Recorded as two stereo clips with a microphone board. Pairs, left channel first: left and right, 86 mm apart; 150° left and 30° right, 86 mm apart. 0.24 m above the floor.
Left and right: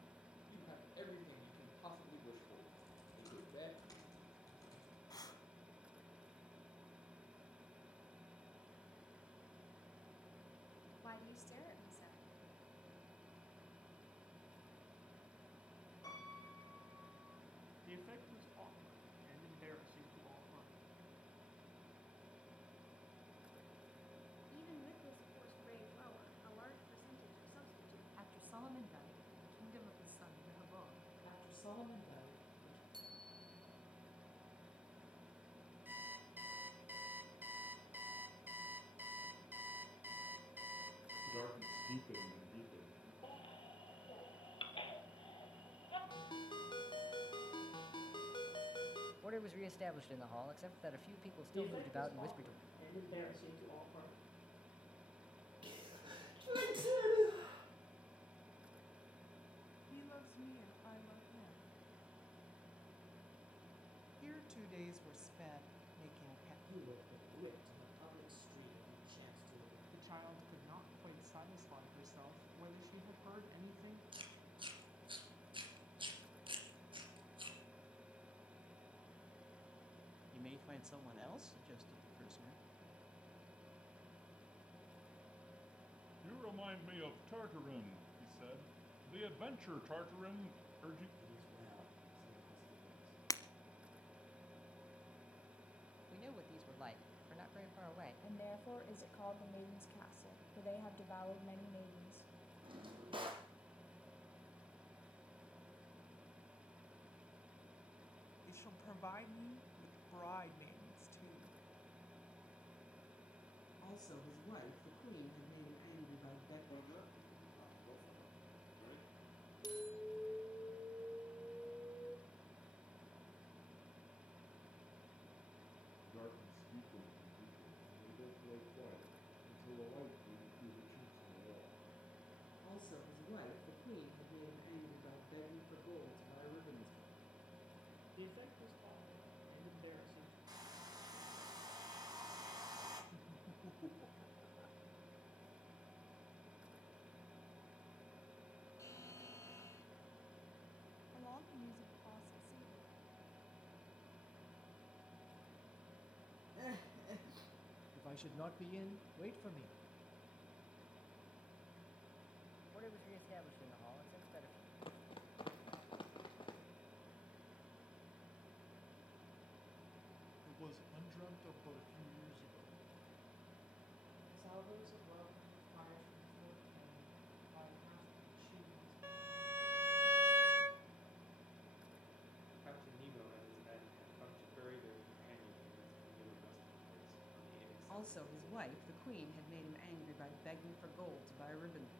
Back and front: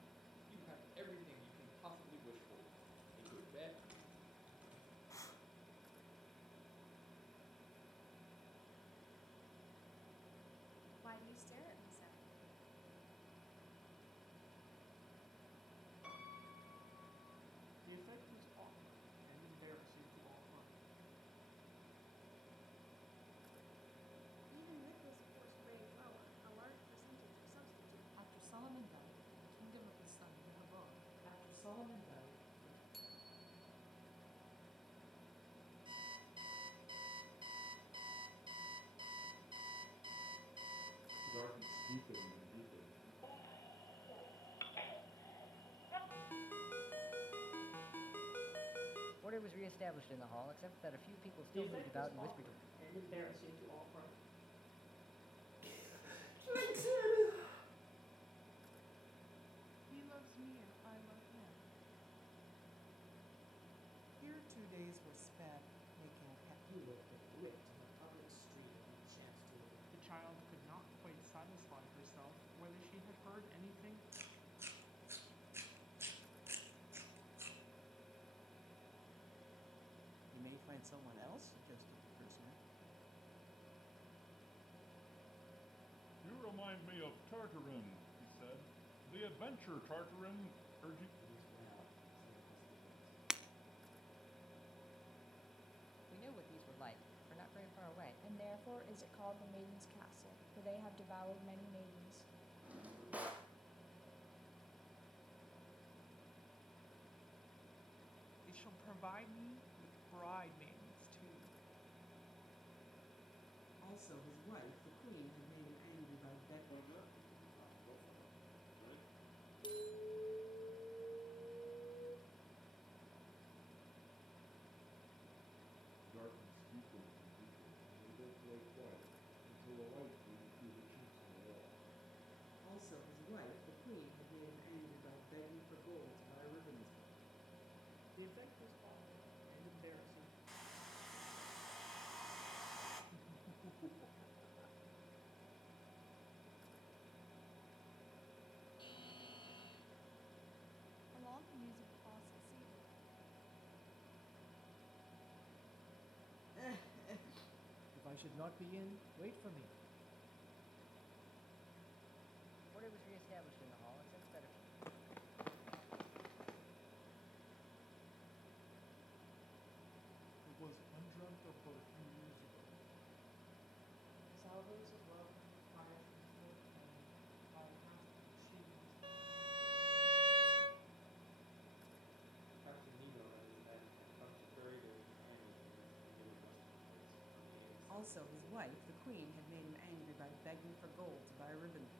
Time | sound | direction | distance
0.5 | a man speaking | 50° left | 5.5 m
2.7 | typing on a keyboard | 45° left | 7 m
5.1 | breathing | 115° left | 1.6 m
11.0 | a woman speaking | 120° left | 2 m
16.0 | a piano | 45° left | 5.5 m
17.9 | a man speaking | 20° right | 2.5 m
24.5 | a woman speaking | 20° left | 2.5 m
28.2 | a woman speaking | 25° right | 2 m
31.2 | a woman speaking | 80° left | 6.5 m
32.9 | a bicycle bell | 120° right | 4.5 m
35.9 | an alarm clock | 25° right | 3 m
41.3 | a man speaking | 15° left | 7 m
43.2 | a baby crying | 95° left | 1.8 m
46.1 | a ringtone | 85° left | 1.2 m
49.2 | a man speaking | 170° right | 0.9 m
51.5 | a man speaking | 65° left | 9 m
55.6 | a sneeze | 95° right | 3 m
59.9 | a woman speaking | 40° left | 1.7 m
64.2 | a woman speaking | 15° right | 1.8 m
66.7 | a man speaking | 70° right | 5 m
69.9 | a woman speaking | 105° right | 2 m
74.1 | chewing | 90° right | 3.5 m
80.3 | a woman speaking | 15° right | 1.4 m
86.2 | a man speaking | 160° right | 1.2 m
91.2 | a man speaking | 150° right | 5.5 m
93.3 | breaking glass | 50° left | 0.9 m
96.1 | a man speaking | 160° right | 1.0 m
98.2 | a woman speaking | 65° left | 1.0 m
102.6 | a drawer | 105° right | 3.5 m
108.5 | a woman speaking | 90° left | 1.2 m
113.8 | a woman speaking | 110° left | 2.5 m
116.7 | a bicycle bell | 125° left | 4.5 m
119.6 | an alarm | straight behind | 2.5 m
126.1 | a man speaking | 35° left | 3.5 m
132.6 | a woman speaking | 105° left | 4 m
138.2 | a man speaking | 80° right | 4 m
140.5 | a hair dryer | 125° right | 3.5 m
143.1 | laughter | 145° left | 1.0 m
148.8 | a buzzer | 145° left | 1.2 m
151.1 | a woman speaking | 60° left | 1.1 m
156.6 | crying | 125° right | 3.5 m
157.9 | a man speaking | 20° left | 1.0 m
162.7 | a man speaking | 105° left | 1.0 m
164.8 | running footsteps | 90° left | 1.3 m
170.4 | a man speaking | 175° left | 1.6 m
174.4 | a woman speaking | 75° right | 9.5 m
179.0 | a violin | 25° right | 0.7 m
182.7 | a man speaking | 5° right | 6.5 m
187.9 | a woman speaking | 20° left | 1.5 m